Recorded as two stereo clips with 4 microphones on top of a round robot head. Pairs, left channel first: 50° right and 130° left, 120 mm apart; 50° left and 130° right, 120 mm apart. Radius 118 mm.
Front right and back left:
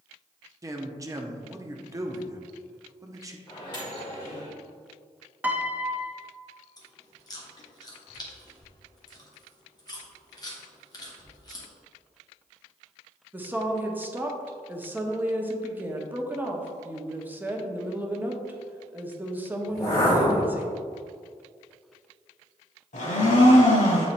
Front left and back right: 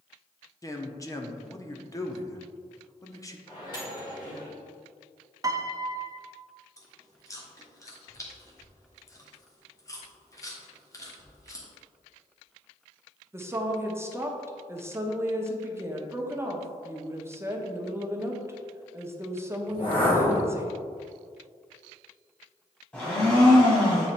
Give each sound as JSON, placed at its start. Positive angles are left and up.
{"t": 0.6, "sound": "a man speaking", "azimuth_deg": 90, "distance_m": 0.9}
{"t": 3.5, "sound": "a microwave", "azimuth_deg": 0, "distance_m": 2.0}
{"t": 5.4, "sound": "a piano", "azimuth_deg": -165, "distance_m": 0.7}
{"t": 6.8, "sound": "chewing", "azimuth_deg": -5, "distance_m": 1.5}
{"t": 13.3, "sound": "a woman speaking", "azimuth_deg": -170, "distance_m": 1.0}
{"t": 19.7, "sound": "a whoosh", "azimuth_deg": 10, "distance_m": 2.5}
{"t": 22.9, "sound": "a blender", "azimuth_deg": -35, "distance_m": 1.9}